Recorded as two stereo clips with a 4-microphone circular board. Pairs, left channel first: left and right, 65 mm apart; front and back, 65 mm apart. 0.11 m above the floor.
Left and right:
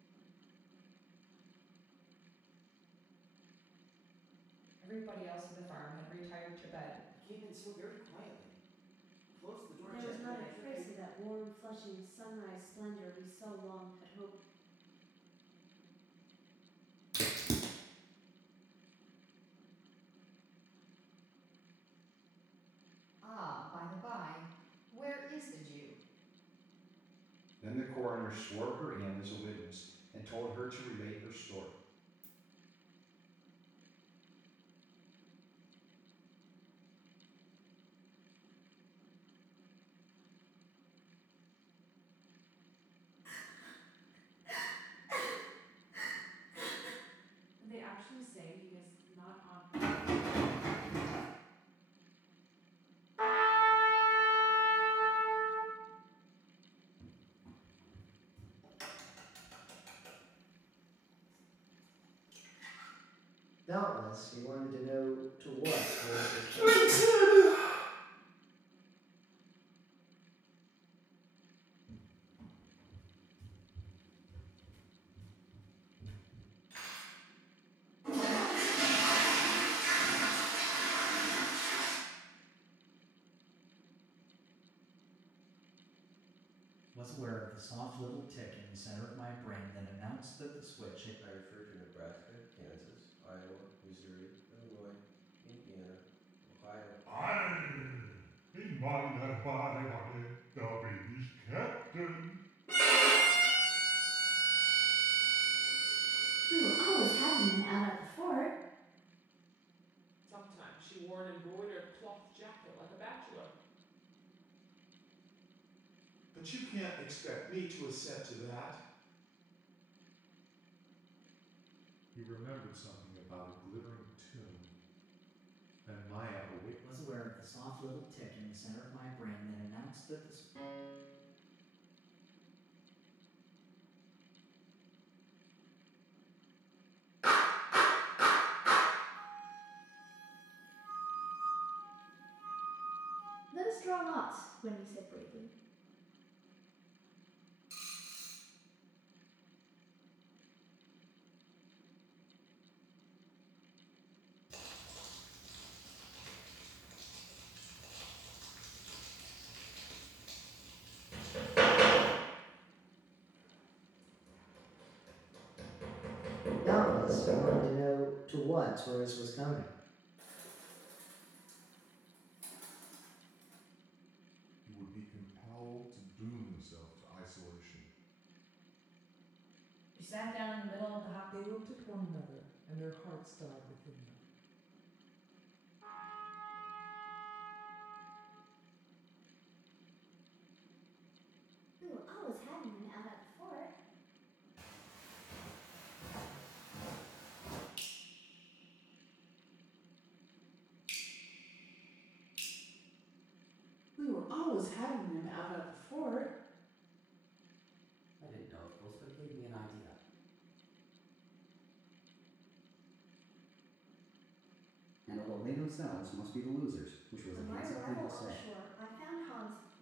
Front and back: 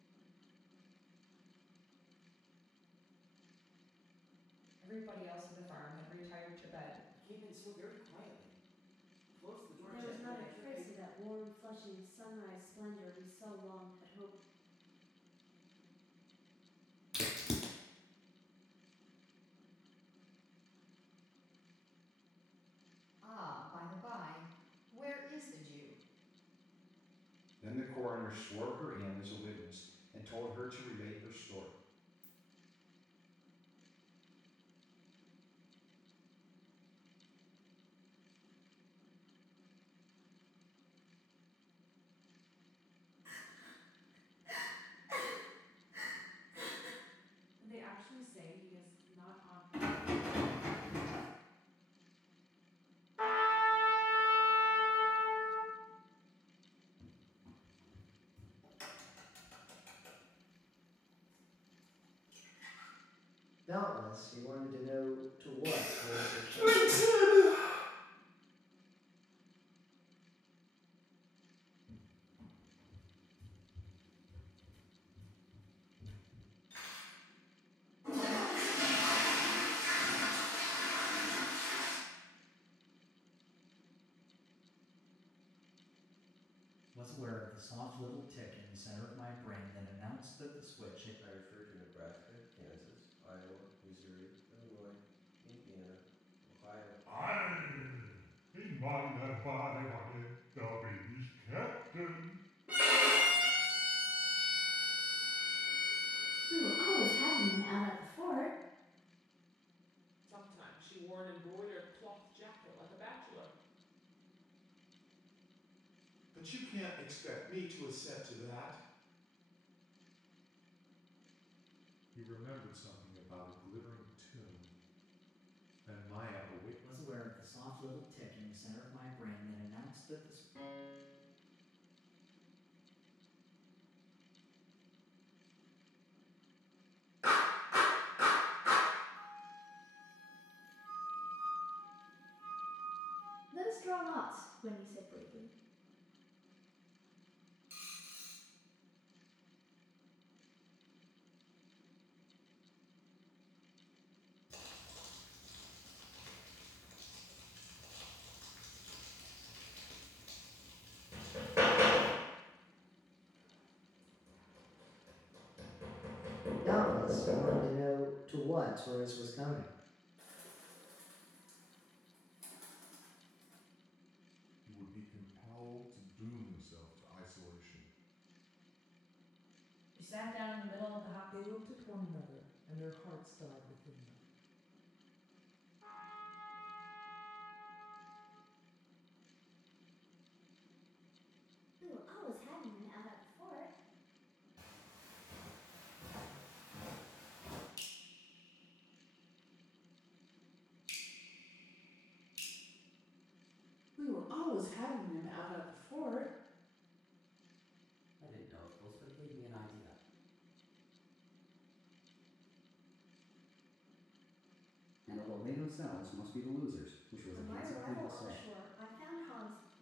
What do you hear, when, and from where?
4.8 s a woman speaking: 160° left, 1.8 m
7.1 s a man speaking: 120° left, 1.6 m
9.8 s a woman speaking: 170° right, 1.2 m
17.1 s a crack: 95° right, 0.6 m
23.2 s a woman speaking: 90° left, 1.8 m
27.6 s a man speaking: 50° left, 1.8 m
32.2 s a ringtone: 135° left, 0.9 m
43.2 s crying: 140° left, 0.7 m
47.6 s a woman speaking: 125° right, 1.1 m
49.7 s a rattle: 105° left, 1.3 m
53.2 s a trumpet: 115° right, 0.7 m
57.0 s a cupboard door: 155° left, 1.5 m
58.6 s a crack: 25° left, 1.6 m
63.7 s a man speaking: 130° left, 1.4 m
65.6 s a sneeze: 60° left, 1.4 m
71.9 s a cupboard door: 170° left, 1.4 m
76.7 s cutlery clinking: 40° left, 1.1 m
78.0 s a toilet flushing: 175° right, 1.5 m
86.9 s a man speaking: 145° right, 1.2 m
91.2 s a man speaking: 150° left, 1.9 m
97.1 s singing: 135° right, 0.6 m
102.7 s a violin: 125° left, 0.8 m
106.5 s a woman speaking: 150° left, 1.1 m
110.3 s a woman speaking: 145° right, 1.5 m
116.3 s a man speaking: 85° left, 1.3 m
122.2 s a man speaking: 85° right, 1.1 m
126.8 s a man speaking: 120° left, 1.3 m
130.6 s a piano: 85° left, 1.0 m
137.2 s a clap: 175° left, 1.8 m
139.2 s a flute: 45° left, 0.6 m
143.5 s a woman speaking: 165° right, 1.3 m
147.7 s a dropped coin: 125° right, 0.5 m
154.5 s crumpling: 35° right, 0.8 m
161.1 s hammering: 170° right, 0.7 m
166.6 s a man speaking: 110° left, 1.9 m
170.2 s a bird: 110° left, 1.1 m
174.7 s a man speaking: 60° right, 1.1 m
180.0 s a woman speaking: 150° left, 1.7 m
181.3 s a woman speaking: 45° right, 1.1 m
185.8 s a trumpet: 135° left, 0.8 m
191.8 s a woman speaking: 75° left, 1.9 m
194.6 s footsteps: 175° right, 1.2 m; by 197.7 s 90° left, 1.1 m
197.8 s dripping: 30° left, 0.8 m
204.0 s a woman speaking: 80° left, 1.6 m
208.2 s a man speaking: 140° right, 1.1 m
215.1 s a man speaking: 50° left, 1.3 m
217.3 s a woman speaking: 55° left, 1.6 m